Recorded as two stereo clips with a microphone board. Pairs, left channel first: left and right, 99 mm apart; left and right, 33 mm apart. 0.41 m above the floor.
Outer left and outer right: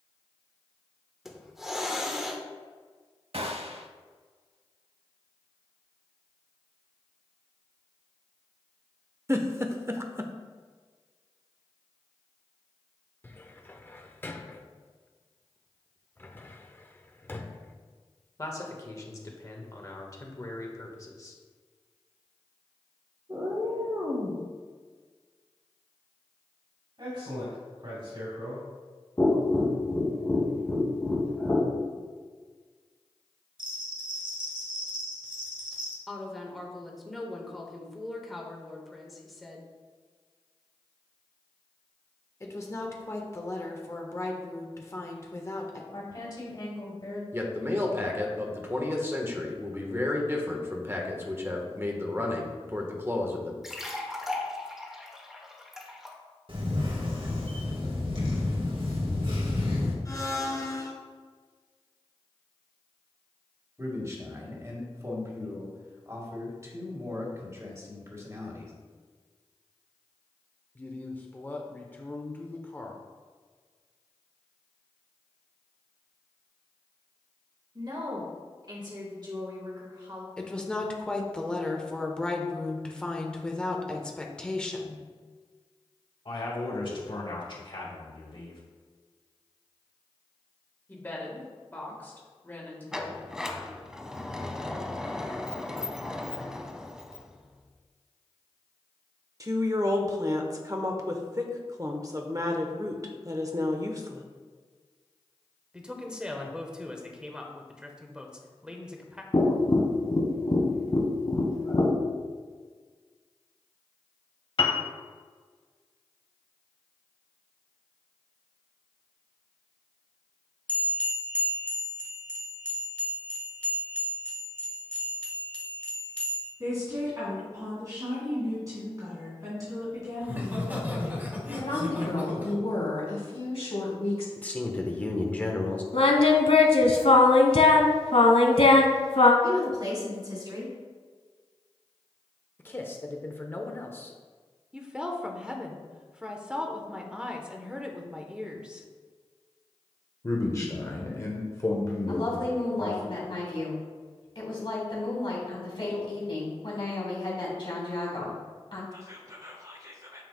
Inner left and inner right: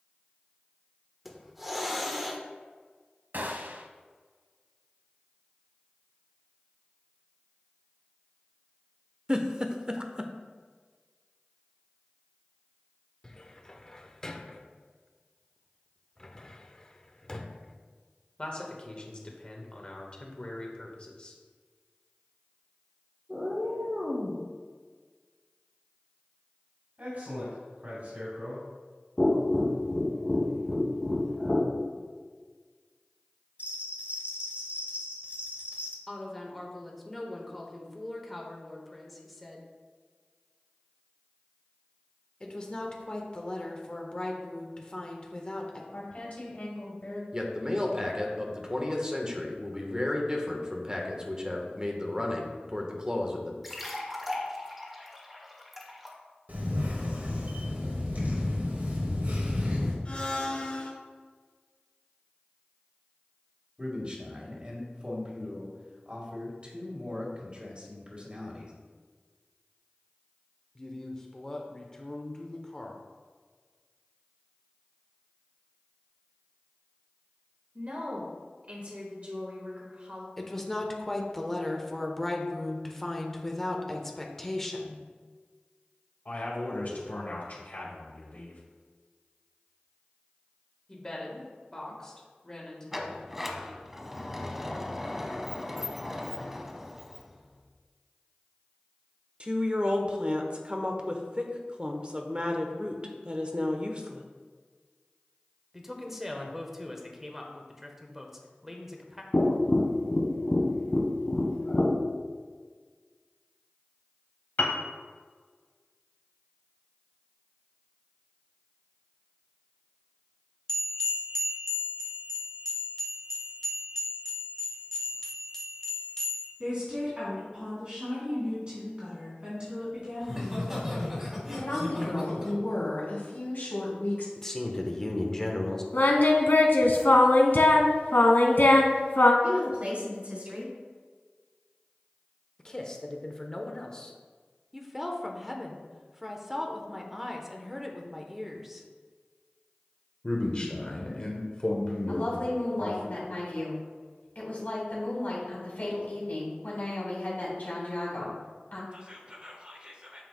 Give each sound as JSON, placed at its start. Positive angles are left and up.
{"t": 1.2, "sound": "a hiss", "side_deg": -5, "distance_m": 1.0}
{"t": 3.3, "sound": "a gunshot", "side_deg": -65, "distance_m": 0.6}
{"t": 9.3, "sound": "a giggle", "side_deg": -25, "distance_m": 0.6}
{"t": 13.2, "sound": "a cupboard door", "side_deg": 20, "distance_m": 0.6}
{"t": 18.4, "sound": "a man speaking", "side_deg": 30, "distance_m": 1.3}
{"t": 23.3, "sound": "a cat meowing", "side_deg": -35, "distance_m": 1.9}
{"t": 27.0, "sound": "a man speaking", "side_deg": -55, "distance_m": 3.0}
{"t": 29.2, "sound": "tapping", "side_deg": 25, "distance_m": 3.0}
{"t": 33.6, "sound": "a bell", "side_deg": -45, "distance_m": 1.2}
{"t": 36.1, "sound": "a woman speaking", "side_deg": 0, "distance_m": 1.2}
{"t": 42.4, "sound": "a woman speaking", "side_deg": 30, "distance_m": 1.0}
{"t": 45.9, "sound": "a woman speaking", "side_deg": 40, "distance_m": 2.5}
{"t": 47.3, "sound": "a man speaking", "side_deg": -20, "distance_m": 1.1}
{"t": 53.6, "sound": "a splash", "side_deg": -5, "distance_m": 1.3}
{"t": 56.5, "sound": "a camera shutter", "side_deg": -55, "distance_m": 1.7}
{"t": 60.0, "sound": "a blender", "side_deg": 35, "distance_m": 1.2}
{"t": 63.8, "sound": "a man speaking", "side_deg": -30, "distance_m": 2.0}
{"t": 70.8, "sound": "a man speaking", "side_deg": 20, "distance_m": 0.8}
{"t": 77.8, "sound": "a woman speaking", "side_deg": -40, "distance_m": 1.4}
{"t": 80.4, "sound": "a woman speaking", "side_deg": 10, "distance_m": 0.9}
{"t": 86.2, "sound": "a man speaking", "side_deg": 55, "distance_m": 2.5}
{"t": 90.9, "sound": "a woman speaking", "side_deg": 20, "distance_m": 1.7}
{"t": 92.9, "sound": "a sliding door", "side_deg": -5, "distance_m": 0.7}
{"t": 99.4, "sound": "a woman speaking", "side_deg": -30, "distance_m": 0.9}
{"t": 105.7, "sound": "a man speaking", "side_deg": -10, "distance_m": 1.0}
{"t": 109.3, "sound": "tapping", "side_deg": 45, "distance_m": 1.5}
{"t": 114.6, "sound": "a piano", "side_deg": 55, "distance_m": 0.8}
{"t": 120.7, "sound": "a bell", "side_deg": 15, "distance_m": 1.5}
{"t": 126.6, "sound": "a woman speaking", "side_deg": -35, "distance_m": 3.0}
{"t": 130.2, "sound": "laughter", "side_deg": -15, "distance_m": 2.5}
{"t": 131.5, "sound": "a woman speaking", "side_deg": 65, "distance_m": 2.5}
{"t": 134.4, "sound": "a man speaking", "side_deg": 15, "distance_m": 0.9}
{"t": 135.9, "sound": "singing", "side_deg": 70, "distance_m": 0.9}
{"t": 139.4, "sound": "a woman speaking", "side_deg": -40, "distance_m": 2.5}
{"t": 142.6, "sound": "a man speaking", "side_deg": 20, "distance_m": 0.8}
{"t": 144.7, "sound": "a woman speaking", "side_deg": -10, "distance_m": 0.9}
{"t": 150.2, "sound": "a man speaking", "side_deg": 30, "distance_m": 1.0}
{"t": 152.1, "sound": "a woman speaking", "side_deg": 50, "distance_m": 3.0}
{"t": 158.9, "sound": "whispering", "side_deg": -30, "distance_m": 1.1}